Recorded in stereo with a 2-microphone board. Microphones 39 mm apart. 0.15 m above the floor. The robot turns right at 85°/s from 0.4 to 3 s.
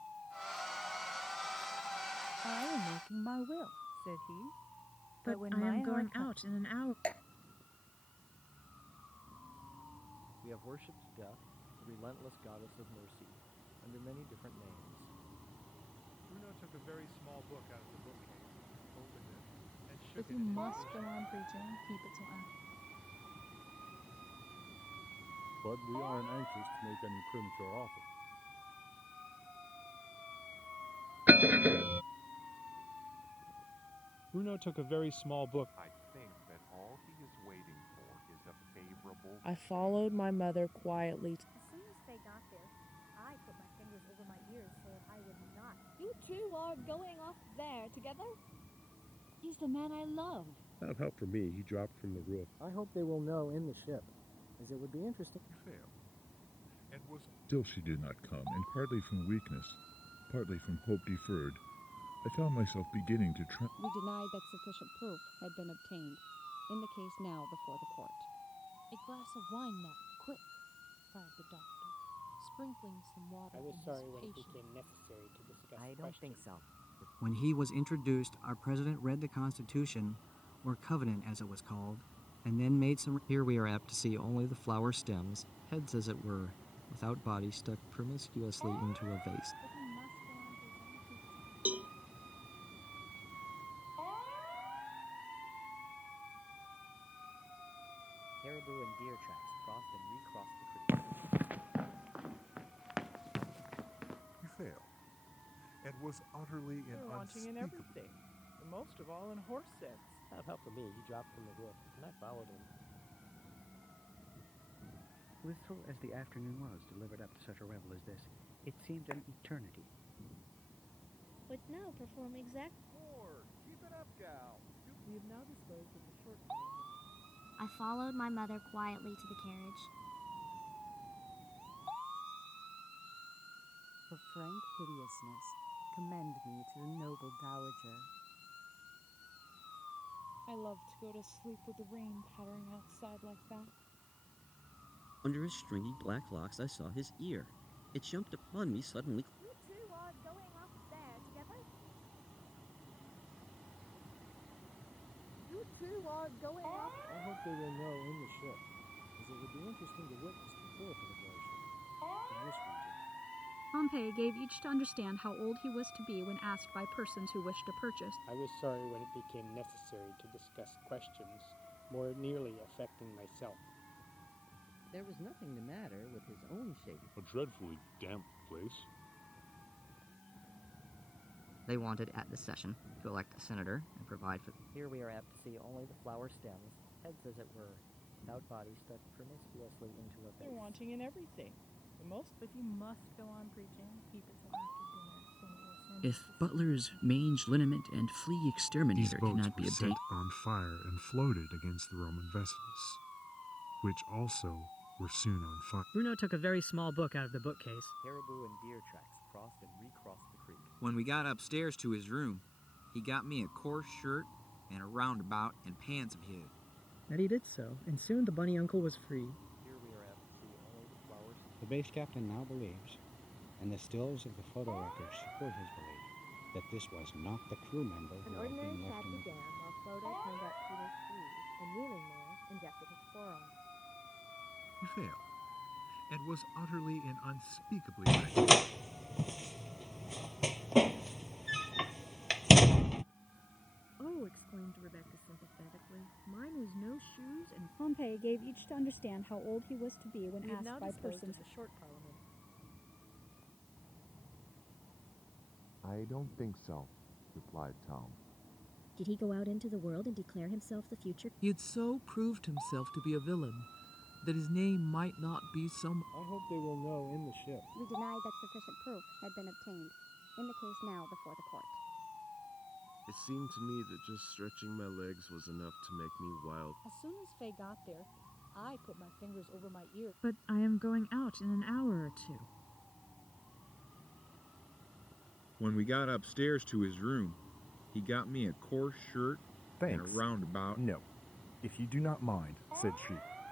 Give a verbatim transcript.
I am making my will, said he. But, but when I my am going out in an hour. We have worshipped death, the relentless goddess of mercy, under many different names. Bruno took a very small book out of the bookcase, opened it, and shook it. If you must go on preaching, keep it to after. But we aren't anxious to make any premature offer. Bruno took a very small book. I think that all he is waiting for is a favorable... I followed my mother quietly. As soon as Faye got there, I put my fingers over my ears so that I would not. You two are going off there together? He's the man I love. Not help for me. He dropped from the roof. I hope they will know in the ship, as it would be interesting. He failed. And was... Still she did not come, and partly from weakness, partly from hope deferred, I found myself beginning to tremble. We denied that sufficient proof had been obtained in the case now before the court. A glass of wine now, quick, cried the doctor, sprinkling some water I was in sorry his when patient. It became necessary to discuss I don't question. think so. When he was introduced, our president read the Constitution, or Covenant as it was called, and then made some... Here we are apt to see only the flower stems, heads as it were, without bodies stuck promiscuously into a vase. Caribou and deer tracks crossed and recrossed the creek. He failed, and was utterly and unspeakable. In everything, and most of all in horse sense. Not help for me. He dropped from the roof, and I followed him. Blissful as the afternoon was delivered up to such a revel as this, it seemed an eternity. Would now perform exact. More. Keep it up, gal. We have now disposed of the short. I followed my mother quietly to the carriage. For frank hideousness, commend me to the noble dowager. I love to go to sleep with the rain pattering outside like that. Under his stringy black locks, I saw his ear. It jumped upon me suddenly. You two are going off there together? You two are going off. I hope they will know in the ship, as it would be interesting to witness the birth of a glacier in this region. Pompey gave each to understand how old he was to be when asked by persons who wished to purchase. I was sorry when it became necessary to discuss questions more nearly affecting myself. There was nothing the matter with his own shape. A dreadfully damp place. They wanted at the session to elect a senator and provide for... Here we are apt to see only the flower stems, heads as it were, without bodies stuck promiscuously into a vase. You're wanting in everything. The most, but you must go on preaching. Keep it till after dinner. If Butler's mange liniment and flea exterminator cannot be obtained... These boats were set on fire and floated against the Roman vessels, which also were soon on fire. Bruno took a very small book out of the bookcase. Caribou and deer tracks crossed and recrossed the creek. When we got upstairs to his room, he got me a coarse shirt and a roundabout and pants of his. That he did so, and soon the bunny uncle was free. Here we are apt to see only the flowers. The base captain now believes, and the stills of the photo records support his belief, that this was not the crew member who had been left in the... An ordinary cat began while Frodo turned up Peter's sleeve, and kneeling there, injected his forearm. He failed, and was utterly and unspeakably wretched. Oh, exclaimed Rebecca sympathetically, mine was no shoes, and Pompey gave each to understand how old he was to be when we asked by persons. A short parliament. I don't think so, replied Tom. Did he go out into the world and declare himself the future? He had so proved himself to be a villain that his name might not be some... I hope they will know in the ship. We denied that sufficient proof had been obtained in the case now before the court. It seemed to me that just stretching my legs was enough to make me wild. As soon as Faye got there, I put my fingers over my ear. But I am going out in an hour or two. When we got upstairs to his room, he got me a coarse shirt Thanks. and a roundabout. No, if you do not mind, said she.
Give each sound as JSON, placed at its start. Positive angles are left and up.
{"t": 2.4, "sound": "a woman speaking", "azimuth_deg": -45}
{"t": 5.3, "sound": "a woman speaking", "side_deg": 35}
{"t": 7.0, "sound": "dripping", "side_deg": 35}
{"t": 10.4, "sound": "a man speaking", "side_deg": -50}
{"t": 16.3, "sound": "a man speaking", "side_deg": 15}
{"t": 20.2, "sound": "a woman speaking", "side_deg": -25}
{"t": 25.6, "sound": "a man speaking", "side_deg": -65}
{"t": 31.3, "sound": "a bell", "side_deg": -55}
{"t": 34.3, "sound": "a man speaking", "side_deg": 30}
{"t": 35.8, "sound": "a man speaking", "side_deg": -60}
{"t": 39.4, "sound": "a woman speaking", "side_deg": -5}
{"t": 41.5, "sound": "a woman speaking", "side_deg": -85}
{"t": 46.0, "sound": "a woman speaking", "side_deg": 50}
{"t": 49.4, "sound": "a woman speaking", "side_deg": -35}
{"t": 50.8, "sound": "a man speaking", "side_deg": 15}
{"t": 52.6, "sound": "a man speaking", "side_deg": -70}
{"t": 55.5, "sound": "a man speaking", "side_deg": 10}
{"t": 57.5, "sound": "a man speaking", "side_deg": 50}
{"t": 63.8, "sound": "a woman speaking", "side_deg": 15}
{"t": 68.9, "sound": "a woman speaking", "side_deg": 10}
{"t": 73.5, "sound": "a man speaking", "side_deg": -40}
{"t": 75.8, "sound": "a man speaking", "side_deg": -65}
{"t": 77.2, "sound": "a man speaking", "side_deg": 15}
{"t": 83.3, "sound": "a man speaking", "side_deg": -5}
{"t": 89.6, "sound": "a woman speaking", "side_deg": -60}
{"t": 91.7, "sound": "a cowbell", "side_deg": -45}
{"t": 98.4, "sound": "a man speaking", "side_deg": -35}
{"t": 100.9, "sound": "running footsteps", "side_deg": -75}
{"t": 104.4, "sound": "a man speaking", "side_deg": 0}
{"t": 106.9, "sound": "a woman speaking", "side_deg": 0}
{"t": 110.3, "sound": "a man speaking", "side_deg": 55}
{"t": 115.4, "sound": "a man speaking", "side_deg": -40}
{"t": 119.1, "sound": "a clap", "side_deg": 85}
{"t": 121.5, "sound": "a woman speaking", "side_deg": -20}
{"t": 122.9, "sound": "a woman speaking", "side_deg": -75}
{"t": 125.0, "sound": "a woman speaking", "side_deg": -50}
{"t": 127.6, "sound": "a woman speaking", "side_deg": 0}
{"t": 134.1, "sound": "a woman speaking", "side_deg": -80}
{"t": 140.5, "sound": "a woman speaking", "side_deg": -15}
{"t": 145.2, "sound": "a man speaking", "side_deg": 0}
{"t": 149.4, "sound": "a woman speaking", "side_deg": -75}
{"t": 155.5, "sound": "a woman speaking", "side_deg": 50}
{"t": 157.1, "sound": "a man speaking", "side_deg": -70}
{"t": 163.7, "sound": "a woman speaking", "side_deg": -35}
{"t": 168.3, "sound": "a man speaking", "side_deg": 30}
{"t": 174.9, "sound": "a woman speaking", "side_deg": -25}
{"t": 177.2, "sound": "a man speaking", "side_deg": 40}
{"t": 181.7, "sound": "a man speaking", "side_deg": -30}
{"t": 184.7, "sound": "a man speaking", "side_deg": -45}
{"t": 190.4, "sound": "a woman speaking", "side_deg": -15}
{"t": 192.4, "sound": "a woman speaking", "side_deg": 55}
{"t": 196.0, "sound": "a man speaking", "side_deg": -15}
{"t": 198.9, "sound": "a man speaking", "side_deg": 25}
{"t": 205.9, "sound": "a man speaking", "side_deg": 35}
{"t": 208.0, "sound": "a man speaking", "side_deg": 55}
{"t": 210.8, "sound": "a man speaking", "side_deg": 10}
{"t": 217.1, "sound": "a man speaking", "side_deg": 40}
{"t": 219.6, "sound": "a man speaking", "side_deg": -65}
{"t": 221.6, "sound": "a man speaking", "side_deg": 20}
{"t": 228.2, "sound": "a woman speaking", "side_deg": -75}
{"t": 234.8, "sound": "a man speaking", "side_deg": 30}
{"t": 238.1, "sound": "a dog barking", "side_deg": 5}
{"t": 244.0, "sound": "a woman speaking", "side_deg": 45}
{"t": 247.8, "sound": "a woman speaking", "side_deg": 65}
{"t": 250.4, "sound": "a woman speaking", "side_deg": -5}
{"t": 255.8, "sound": "a man speaking", "side_deg": 35}
{"t": 259.0, "sound": "a woman speaking", "side_deg": 0}
{"t": 261.4, "sound": "a woman speaking", "side_deg": 15}
{"t": 266.1, "sound": "a man speaking", "side_deg": 70}
{"t": 267.8, "sound": "a woman speaking", "side_deg": -25}
{"t": 273.1, "sound": "a man speaking", "side_deg": -35}
{"t": 276.8, "sound": "a woman speaking", "side_deg": 25}
{"t": 280.2, "sound": "a woman speaking", "side_deg": 35}
{"t": 285.6, "sound": "a man speaking", "side_deg": 35}
{"t": 289.8, "sound": "a man speaking", "side_deg": 45}